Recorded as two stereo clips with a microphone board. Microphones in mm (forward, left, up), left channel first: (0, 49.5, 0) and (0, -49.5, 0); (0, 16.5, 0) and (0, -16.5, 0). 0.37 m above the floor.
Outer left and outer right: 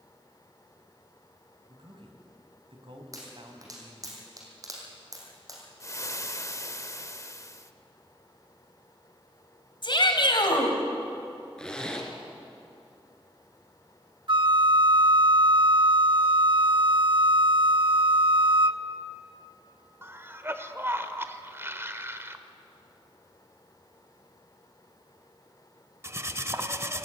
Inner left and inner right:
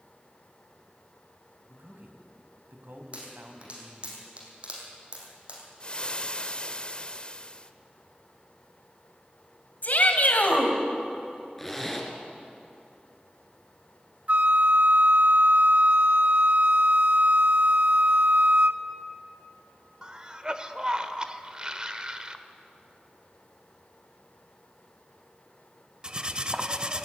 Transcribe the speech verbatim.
Groovy, the gold is found in me.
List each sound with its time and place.
1.7 s a man speaking: 60° right (ahead or behind), 3 m
3.1 s a pop: 35° right (ahead or behind), 4 m
5.8 s frying: 30° left (ahead or behind), 0.7 m
9.8 s a shout: 55° left (ahead or behind), 3 m
11.6 s a zipper: 10° left (ahead or behind), 2.5 m
14.3 s a flute: 55° right (ahead or behind), 0.7 m
20.0 s a cough: 25° right (ahead or behind), 1.1 m
26.0 s cutlery clinking: 30° right (ahead or behind), 0.8 m